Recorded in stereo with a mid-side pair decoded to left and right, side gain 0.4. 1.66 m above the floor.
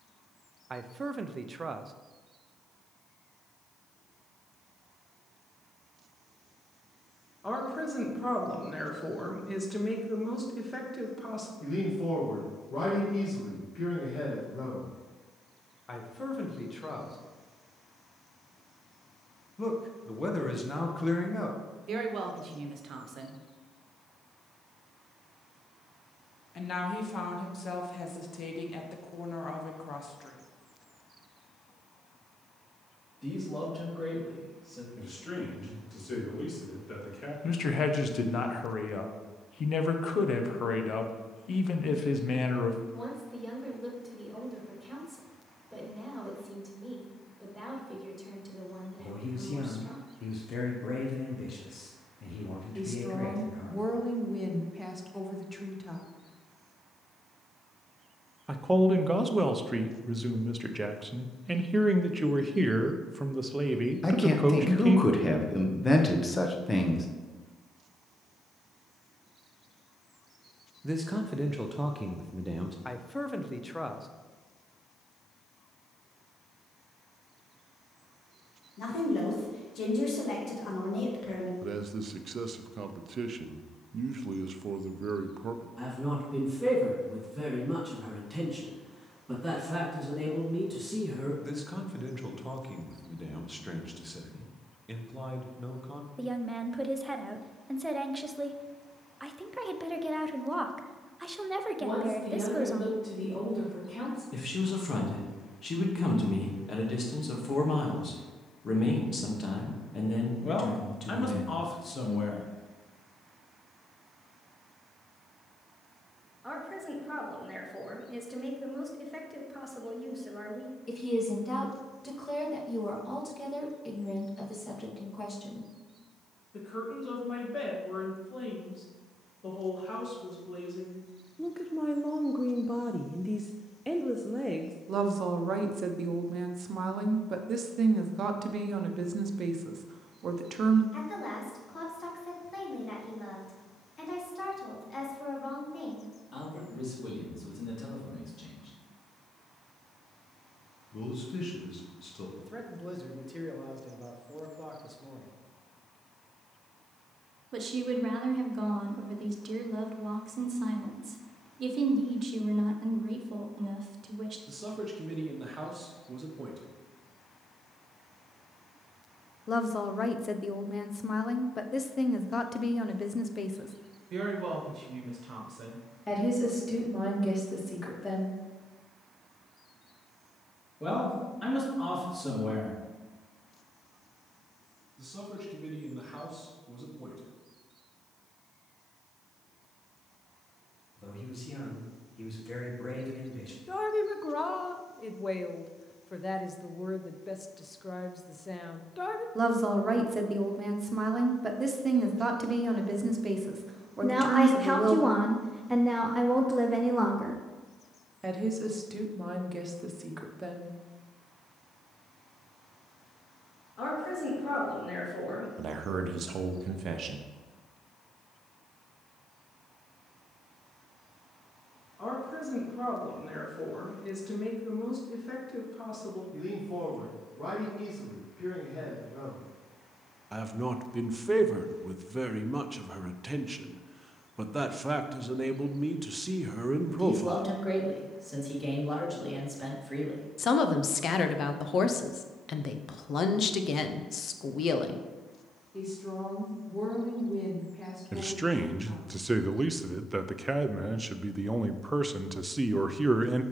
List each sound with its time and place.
0.7 s a man speaking: 45° right, 0.5 m
7.4 s a woman speaking: 20° left, 1.6 m
11.6 s a man speaking: 70° left, 2.0 m
15.9 s a man speaking: 35° left, 1.6 m
19.6 s a man speaking: 30° left, 1.4 m
21.9 s a woman speaking: 65° right, 1.0 m
26.6 s a woman speaking: 55° left, 1.2 m
33.2 s a man speaking: 20° left, 2.5 m
35.0 s a man speaking: 45° left, 2.5 m
37.4 s a man speaking: 60° left, 0.9 m
42.9 s a woman speaking: straight ahead, 3 m
49.0 s a man speaking: 60° left, 0.8 m
52.8 s a woman speaking: 5° left, 1.3 m
58.5 s a man speaking: 20° right, 0.7 m
64.0 s a man speaking: 20° left, 1.0 m
70.8 s a man speaking: 10° right, 0.6 m
72.8 s a man speaking: 15° left, 0.7 m
78.8 s a woman speaking: 70° left, 1.9 m
81.6 s a man speaking: 60° right, 0.6 m
85.8 s a man speaking: 15° right, 2.5 m
91.4 s a man speaking: straight ahead, 1.3 m
96.2 s a woman speaking: 15° right, 0.8 m
101.8 s a woman speaking: 35° left, 3 m
104.3 s a man speaking: 50° left, 1.7 m
110.4 s a man speaking: 50° left, 1.3 m
116.4 s a woman speaking: 5° left, 1.7 m
120.9 s a woman speaking: 30° left, 2.5 m
126.5 s a woman speaking: 55° left, 2 m
131.4 s a woman speaking: 5° right, 0.5 m
134.9 s a woman speaking: 65° right, 0.8 m
140.9 s a woman speaking: 50° left, 2.5 m
146.3 s a man speaking: 65° left, 3 m
150.9 s a man speaking: 60° left, 1.8 m
152.4 s a man speaking: straight ahead, 1.5 m
157.5 s a woman speaking: 60° right, 1.0 m
164.5 s a man speaking: 40° right, 1.0 m
169.5 s a woman speaking: 40° left, 0.6 m
174.1 s a woman speaking: 65° right, 1.1 m
176.1 s a woman speaking: 30° left, 3 m
180.8 s a man speaking: 25° left, 2.5 m
185.0 s a man speaking: 25° right, 1.9 m
191.0 s a man speaking: 40° left, 2 m
193.7 s a woman speaking: 25° left, 0.8 m
199.3 s a woman speaking: 35° right, 1.1 m
204.0 s a woman speaking: 15° right, 0.6 m
208.2 s a woman speaking: 30° right, 1.0 m
213.8 s a woman speaking: 65° left, 3 m
215.6 s a man speaking: 65° right, 0.6 m
222.0 s a woman speaking: 35° left, 2.5 m
226.3 s a man speaking: 40° left, 2.5 m
230.3 s a man speaking: 20° right, 0.7 m
237.0 s a man speaking: 10° left, 2 m
240.4 s a woman speaking: 60° left, 0.6 m
245.7 s a woman speaking: 25° left, 3 m
248.1 s a man speaking: 20° right, 0.5 m